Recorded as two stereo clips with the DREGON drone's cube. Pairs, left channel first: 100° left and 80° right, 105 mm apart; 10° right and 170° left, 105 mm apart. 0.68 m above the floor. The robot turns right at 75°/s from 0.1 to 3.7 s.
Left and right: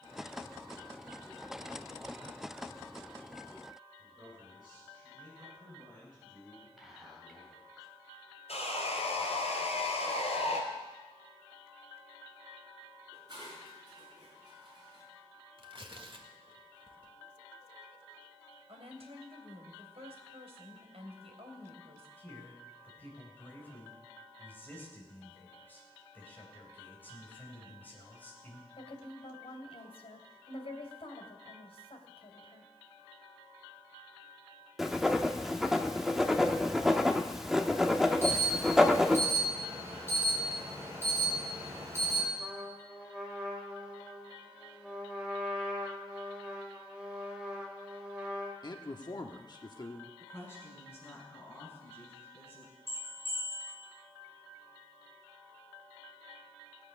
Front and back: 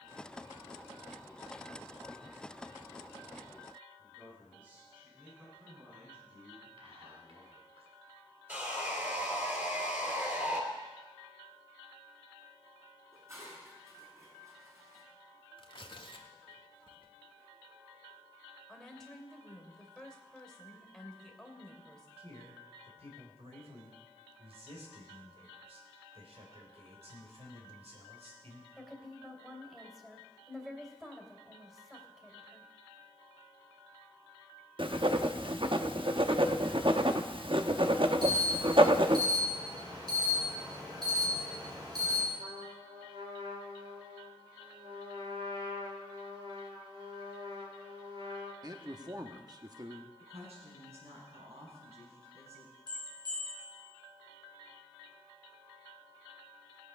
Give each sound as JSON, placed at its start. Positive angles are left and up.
{"t": 4.0, "sound": "a man speaking", "azimuth_deg": -130, "distance_m": 8.0}
{"t": 6.8, "sound": "whispering", "azimuth_deg": -170, "distance_m": 3.0}
{"t": 8.5, "sound": "sawing", "azimuth_deg": 95, "distance_m": 3.0}
{"t": 13.1, "sound": "dishes clattering", "azimuth_deg": -125, "distance_m": 4.5}
{"t": 15.6, "sound": "tearing paper", "azimuth_deg": -45, "distance_m": 1.6}
{"t": 18.7, "sound": "a woman speaking", "azimuth_deg": -95, "distance_m": 2.5}
{"t": 22.2, "sound": "a man speaking", "azimuth_deg": 170, "distance_m": 3.5}
{"t": 28.8, "sound": "a woman speaking", "azimuth_deg": 85, "distance_m": 2.5}
{"t": 34.8, "sound": "writing", "azimuth_deg": -165, "distance_m": 0.9}
{"t": 38.2, "sound": "an alarm", "azimuth_deg": -145, "distance_m": 4.0}
{"t": 42.4, "sound": "a trumpet", "azimuth_deg": -160, "distance_m": 2.5}
{"t": 48.6, "sound": "a man speaking", "azimuth_deg": 130, "distance_m": 1.1}
{"t": 50.2, "sound": "a woman speaking", "azimuth_deg": 170, "distance_m": 6.0}
{"t": 52.9, "sound": "a bell", "azimuth_deg": -145, "distance_m": 4.5}